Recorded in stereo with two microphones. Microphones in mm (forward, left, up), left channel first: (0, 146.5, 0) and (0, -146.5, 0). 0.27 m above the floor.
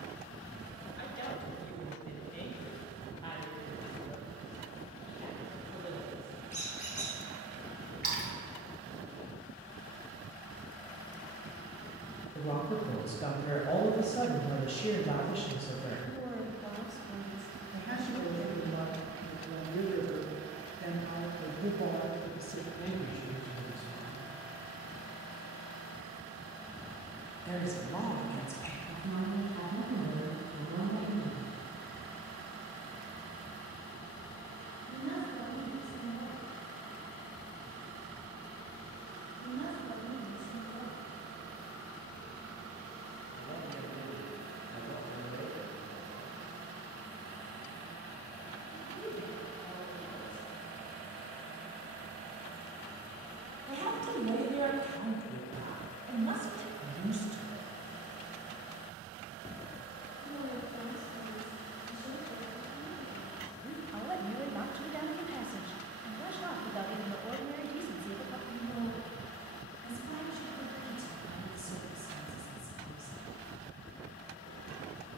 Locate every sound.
1.0 s a woman speaking: 40° left (ahead or behind), 1.6 m; by 6.4 s 10° right (ahead or behind), 2.5 m
6.5 s a squeak: 25° left (ahead or behind), 2.5 m
8.0 s a splash: 35° right (ahead or behind), 1.9 m
12.3 s a woman speaking: 20° left (ahead or behind), 1.0 m
16.1 s a woman speaking: centre (ahead or behind), 1.0 m
17.7 s a woman speaking: 45° right (ahead or behind), 1.5 m
22.8 s a man speaking: 10° left (ahead or behind), 1.7 m
27.4 s a woman speaking: 10° left (ahead or behind), 1.8 m
28.9 s a woman speaking: 55° right (ahead or behind), 1.9 m
34.9 s a woman speaking: 40° left (ahead or behind), 2.5 m
39.4 s a woman speaking: 45° left (ahead or behind), 2.5 m
43.4 s a man speaking: 50° left (ahead or behind), 2.0 m
48.7 s a woman speaking: 15° left (ahead or behind), 1.5 m
53.7 s a woman speaking: 25° right (ahead or behind), 1.5 m
60.2 s a woman speaking: 30° right (ahead or behind), 1.8 m
63.6 s a woman speaking: 5° right (ahead or behind), 1.0 m
68.5 s a woman speaking: 45° left (ahead or behind), 2.5 m